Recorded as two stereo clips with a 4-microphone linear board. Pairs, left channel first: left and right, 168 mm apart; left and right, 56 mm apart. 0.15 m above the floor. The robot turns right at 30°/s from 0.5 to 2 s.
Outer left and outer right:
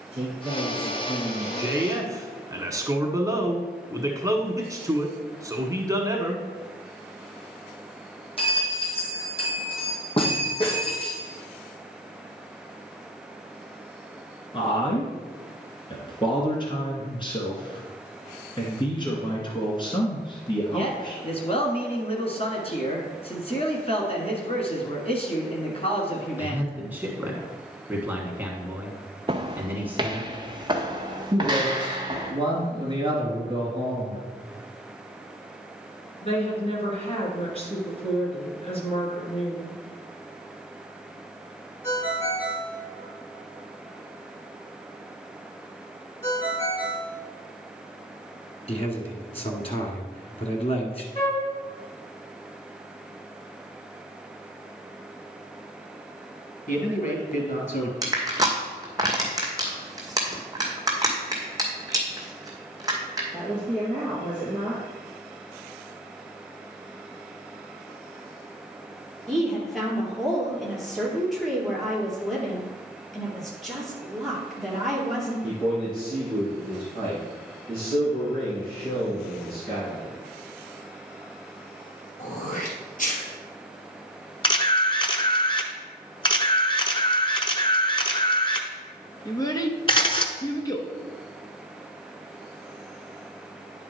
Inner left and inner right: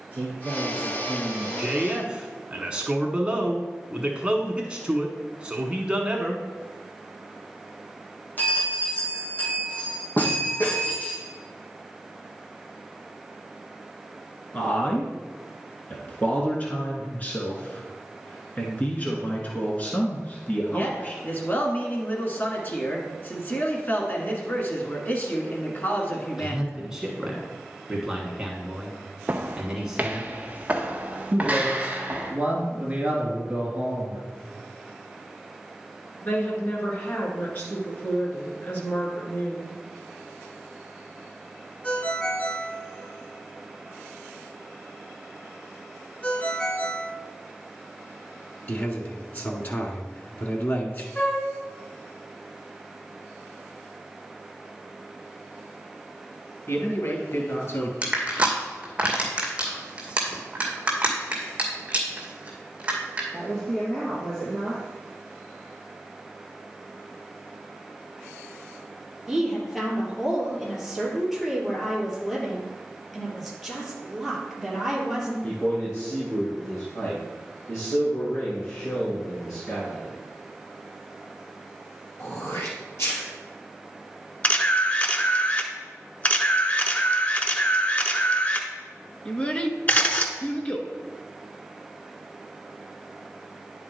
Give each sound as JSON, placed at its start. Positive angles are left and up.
{"t": 0.1, "sound": "a man speaking", "side_deg": -35, "distance_m": 2.0}
{"t": 1.6, "sound": "a man speaking", "side_deg": -20, "distance_m": 1.1}
{"t": 8.4, "sound": "a bell", "side_deg": 30, "distance_m": 2.5}
{"t": 14.5, "sound": "a man speaking", "side_deg": 30, "distance_m": 1.5}
{"t": 20.7, "sound": "a man speaking", "side_deg": 35, "distance_m": 1.7}
{"t": 26.4, "sound": "a man speaking", "side_deg": -10, "distance_m": 1.3}
{"t": 29.3, "sound": "footsteps", "side_deg": -30, "distance_m": 0.8}
{"t": 31.3, "sound": "a man speaking", "side_deg": -25, "distance_m": 2.5}
{"t": 36.2, "sound": "a woman speaking", "side_deg": 35, "distance_m": 2.5}
{"t": 41.8, "sound": "a ringtone", "side_deg": 30, "distance_m": 1.2}
{"t": 48.7, "sound": "a man speaking", "side_deg": 35, "distance_m": 1.7}
{"t": 51.1, "sound": "a flute", "side_deg": 35, "distance_m": 2.0}
{"t": 56.7, "sound": "a man speaking", "side_deg": 55, "distance_m": 3.0}
{"t": 58.0, "sound": "crushing", "side_deg": -20, "distance_m": 2.0}
{"t": 63.3, "sound": "a woman speaking", "side_deg": 10, "distance_m": 2.5}
{"t": 69.3, "sound": "a woman speaking", "side_deg": 0, "distance_m": 3.5}
{"t": 75.4, "sound": "a man speaking", "side_deg": 25, "distance_m": 4.0}
{"t": 82.2, "sound": "throat clearing", "side_deg": 50, "distance_m": 2.5}
{"t": 84.4, "sound": "a camera shutter", "side_deg": 30, "distance_m": 0.8}
{"t": 89.2, "sound": "a child speaking", "side_deg": 20, "distance_m": 1.1}